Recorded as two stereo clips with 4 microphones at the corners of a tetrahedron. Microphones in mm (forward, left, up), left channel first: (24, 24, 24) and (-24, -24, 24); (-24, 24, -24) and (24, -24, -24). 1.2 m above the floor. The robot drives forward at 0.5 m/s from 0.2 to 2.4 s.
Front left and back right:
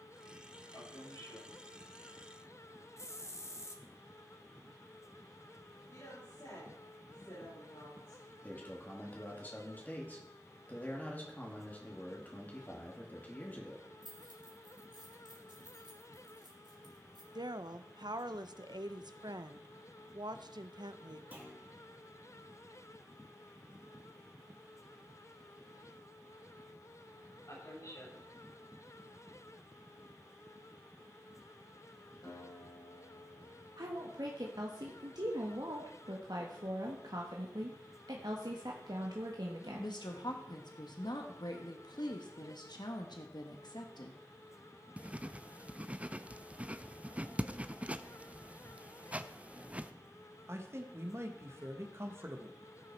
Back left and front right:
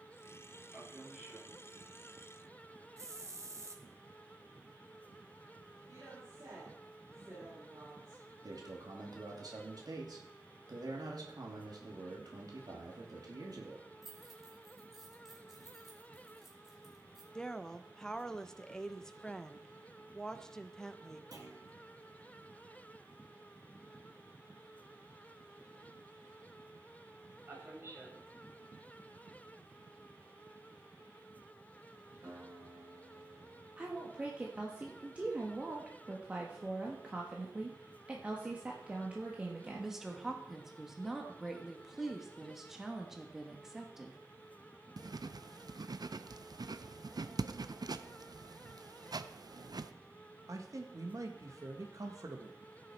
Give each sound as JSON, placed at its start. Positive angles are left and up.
{"t": 0.7, "sound": "a man speaking", "azimuth_deg": 45, "distance_m": 8.0}
{"t": 3.0, "sound": "a hiss", "azimuth_deg": 0, "distance_m": 1.2}
{"t": 5.9, "sound": "a woman speaking", "azimuth_deg": 5, "distance_m": 7.0}
{"t": 8.4, "sound": "a man speaking", "azimuth_deg": -20, "distance_m": 2.5}
{"t": 14.0, "sound": "keys jangling", "azimuth_deg": -130, "distance_m": 2.5}
{"t": 17.4, "sound": "a woman speaking", "azimuth_deg": -145, "distance_m": 0.8}
{"t": 21.3, "sound": "a clunk", "azimuth_deg": -70, "distance_m": 3.5}
{"t": 27.5, "sound": "a man speaking", "azimuth_deg": 10, "distance_m": 5.0}
{"t": 32.2, "sound": "a guitar", "azimuth_deg": 15, "distance_m": 7.0}
{"t": 33.8, "sound": "a woman speaking", "azimuth_deg": -115, "distance_m": 1.3}
{"t": 39.8, "sound": "a woman speaking", "azimuth_deg": 40, "distance_m": 1.3}
{"t": 45.0, "sound": "writing", "azimuth_deg": -65, "distance_m": 0.5}
{"t": 50.5, "sound": "a man speaking", "azimuth_deg": -85, "distance_m": 1.5}